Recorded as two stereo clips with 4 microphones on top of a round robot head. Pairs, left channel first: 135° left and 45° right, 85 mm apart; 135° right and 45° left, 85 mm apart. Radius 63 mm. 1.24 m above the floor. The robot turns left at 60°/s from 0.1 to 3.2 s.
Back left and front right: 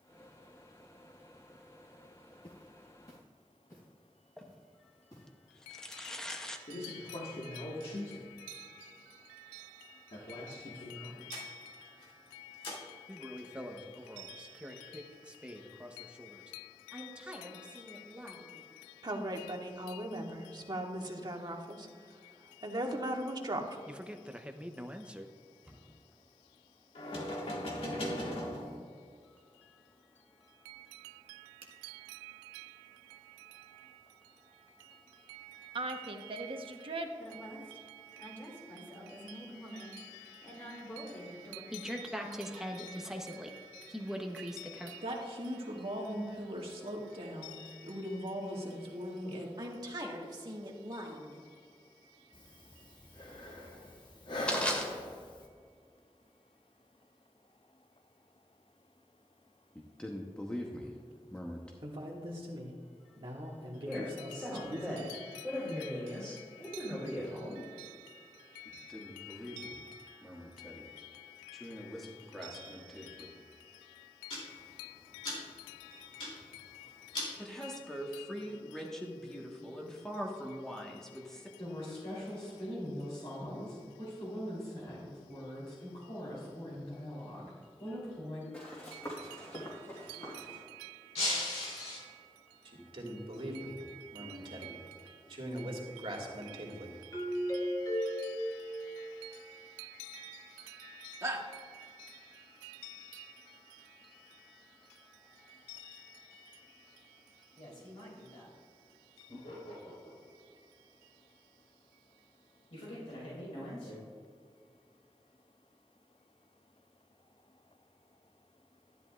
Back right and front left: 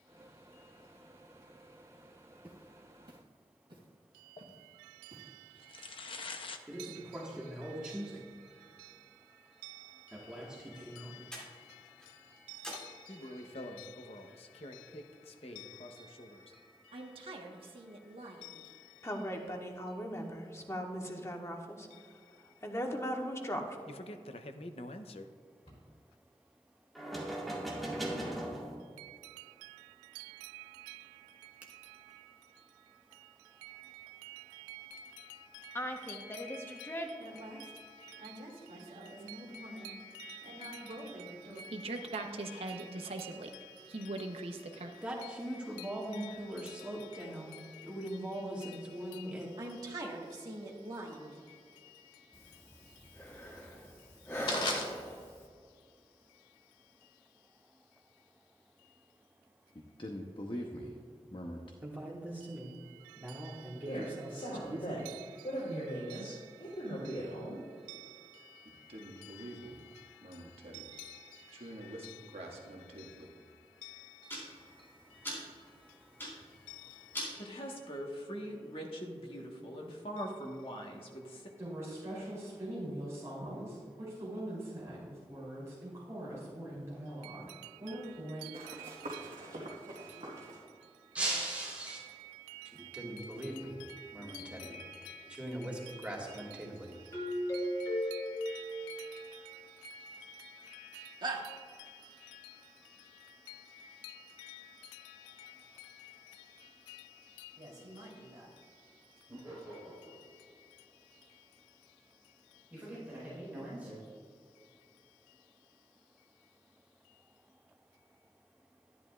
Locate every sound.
2.4 s footsteps: 115° left, 1.5 m; by 5.2 s 85° left, 4 m
4.4 s crumpling: 145° right, 0.7 m
6.7 s a man speaking: 130° left, 1.6 m
11.3 s breathing: 145° left, 2.5 m
13.1 s a man speaking: 125° right, 0.9 m
16.9 s a woman speaking: 30° left, 1.3 m
19.0 s a woman speaking: 80° right, 1.2 m
23.9 s a man speaking: 125° right, 0.6 m
25.6 s a cupboard door: 130° right, 3 m
26.9 s knocking: 140° left, 2.0 m
31.6 s a finger snap: 30° right, 1.1 m
35.8 s a woman speaking: 65° right, 1.0 m
37.2 s a woman speaking: 65° left, 2.5 m
41.7 s a woman speaking: 40° left, 0.9 m
45.0 s a woman speaking: 30° right, 1.9 m
49.6 s a woman speaking: straight ahead, 1.5 m
52.3 s breathing: 165° left, 0.9 m
54.5 s crushing: 150° right, 2 m
59.8 s a man speaking: 150° right, 0.8 m
61.8 s a man speaking: 20° right, 1.3 m
63.9 s a woman speaking: 140° right, 3 m
68.7 s a man speaking: 45° left, 1.8 m
74.3 s ticking: 160° left, 4 m
77.4 s a woman speaking: 145° right, 1.4 m
81.6 s a woman speaking: 105° left, 3 m
88.5 s running footsteps: 65° left, 3 m; by 90.6 s 90° left, 4 m
91.2 s breaking glass: 120° left, 3.5 m
92.7 s a man speaking: 30° right, 2.5 m
97.1 s a doorbell: straight behind, 3.5 m
101.2 s a shout: 10° left, 1.2 m
107.6 s a man speaking: 95° left, 3.5 m
109.3 s laughter: 120° left, 4 m
112.7 s a man speaking: 120° left, 4 m